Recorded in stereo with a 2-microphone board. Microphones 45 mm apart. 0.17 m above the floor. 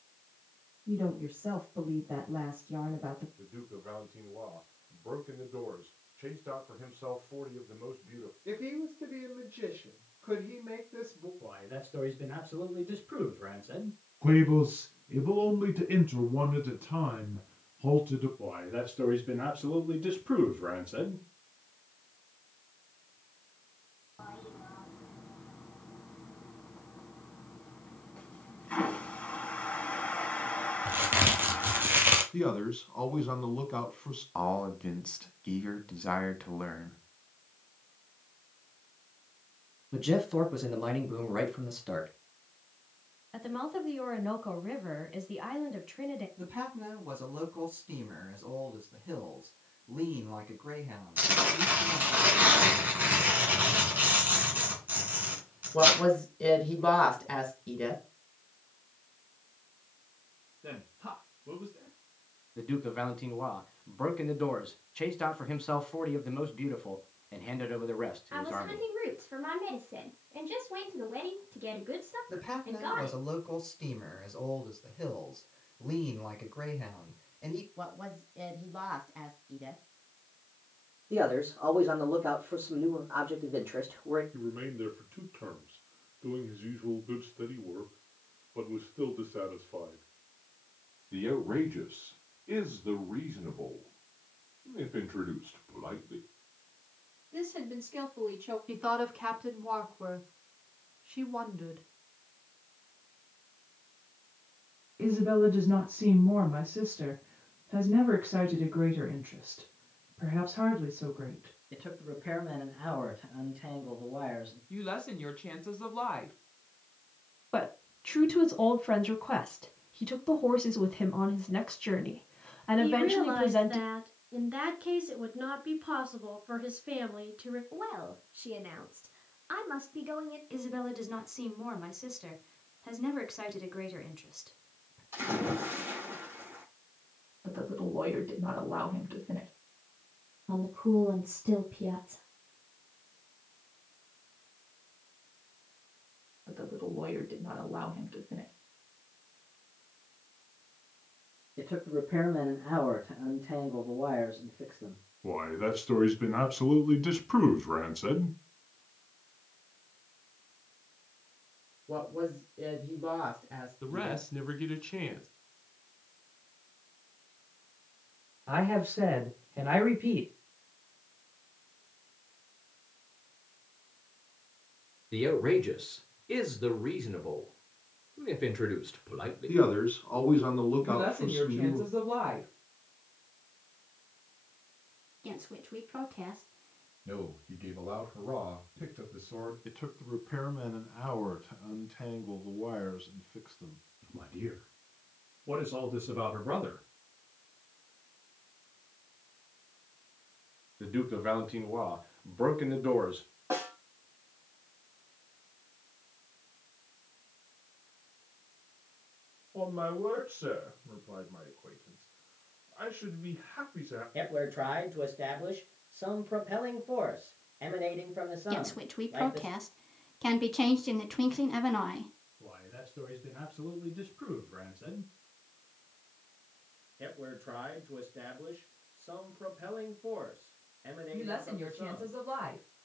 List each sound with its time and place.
0.9 s a woman speaking: 60° right (ahead or behind), 4.5 m
3.4 s a man speaking: 65° right (ahead or behind), 5 m
8.4 s a woman speaking: 65° right (ahead or behind), 4 m
11.4 s a man speaking: 60° right (ahead or behind), 4.5 m
14.2 s a man speaking: 50° right (ahead or behind), 3.5 m
18.4 s a man speaking: 30° right (ahead or behind), 2.5 m
24.2 s a toilet flushing: 30° left (ahead or behind), 0.9 m
30.9 s a crack: 55° right (ahead or behind), 1.3 m
32.3 s a man speaking: 20° left (ahead or behind), 1.1 m
34.4 s a man speaking: 25° left (ahead or behind), 1.1 m
39.9 s a man speaking: 10° right (ahead or behind), 1.2 m
43.3 s a woman speaking: 10° right (ahead or behind), 1.6 m
46.4 s a man speaking: 55° right (ahead or behind), 4 m
51.2 s tearing paper: 45° right (ahead or behind), 1.9 m
55.7 s a woman speaking: 20° left (ahead or behind), 1.8 m
60.6 s a man speaking: 70° right (ahead or behind), 2.5 m
62.6 s a man speaking: 15° left (ahead or behind), 1.2 m
68.3 s a woman speaking: 65° right (ahead or behind), 3.5 m
72.3 s a man speaking: 5° left (ahead or behind), 3 m
77.8 s a woman speaking: 20° right (ahead or behind), 1.4 m
81.1 s a man speaking: 70° right (ahead or behind), 5.5 m
84.3 s a man speaking: 65° right (ahead or behind), 5 m
91.1 s a man speaking: 70° right (ahead or behind), 5.5 m
97.3 s a woman speaking: 75° right (ahead or behind), 4 m
98.7 s a woman speaking: 30° right (ahead or behind), 1.7 m
105.0 s a woman speaking: 60° right (ahead or behind), 3.5 m
111.7 s a man speaking: 25° right (ahead or behind), 2.5 m
114.7 s a woman speaking: 25° left (ahead or behind), 1.3 m
117.5 s a woman speaking: 15° left (ahead or behind), 1.1 m
122.8 s a woman speaking: 30° right (ahead or behind), 1.7 m
127.7 s a woman speaking: 45° right (ahead or behind), 1.8 m
130.5 s a woman speaking: 10° right (ahead or behind), 1.7 m
135.1 s a splash: 75° right (ahead or behind), 4.5 m
137.4 s a woman speaking: 70° right (ahead or behind), 4.5 m
140.5 s a woman speaking: 45° right (ahead or behind), 3 m
146.5 s a woman speaking: 70° right (ahead or behind), 3.5 m
151.6 s a man speaking: 70° right (ahead or behind), 3.5 m
155.2 s a man speaking: centre (ahead or behind), 1.2 m
161.9 s a woman speaking: 45° right (ahead or behind), 2.5 m
163.8 s a man speaking: 20° left (ahead or behind), 1.4 m
168.5 s a man speaking: 55° right (ahead or behind), 3 m
175.1 s a man speaking: centre (ahead or behind), 3 m
179.5 s a man speaking: 40° left (ahead or behind), 1.6 m
180.8 s a woman speaking: 65° right (ahead or behind), 3.5 m
185.2 s a woman speaking: 45° right (ahead or behind), 1.8 m
187.1 s a man speaking: 65° right (ahead or behind), 4.5 m
189.7 s a man speaking: 5° left (ahead or behind), 1.2 m
194.0 s a man speaking: 65° right (ahead or behind), 3.5 m
200.8 s a man speaking: 30° right (ahead or behind), 2.5 m
203.5 s a snare drum: 80° right, 6 m
209.5 s a man speaking: 65° right (ahead or behind), 4.5 m
214.1 s a man speaking: 70° right (ahead or behind), 3 m
218.5 s a woman speaking: 5° left (ahead or behind), 1.2 m
222.4 s a man speaking: 30° right (ahead or behind), 2.5 m
227.0 s a man speaking: 65° right (ahead or behind), 3.5 m
231.1 s a woman speaking: 55° right (ahead or behind), 3.5 m